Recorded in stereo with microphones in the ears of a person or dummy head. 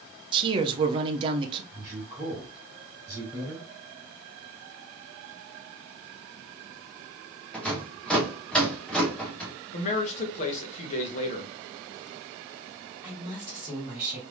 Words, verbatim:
Tears were running down the... Is you cold? Is it better? The marriage took place a few days later. I must assume my ship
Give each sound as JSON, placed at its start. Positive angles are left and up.
{"t": 0.3, "sound": "a man speaking", "side_deg": -30, "distance_m": 0.7}
{"t": 1.7, "sound": "a man speaking", "side_deg": -10, "distance_m": 2.5}
{"t": 7.5, "sound": "a rattle", "side_deg": 5, "distance_m": 1.1}
{"t": 9.7, "sound": "a man speaking", "side_deg": 40, "distance_m": 1.1}
{"t": 13.0, "sound": "a woman speaking", "side_deg": -5, "distance_m": 2.5}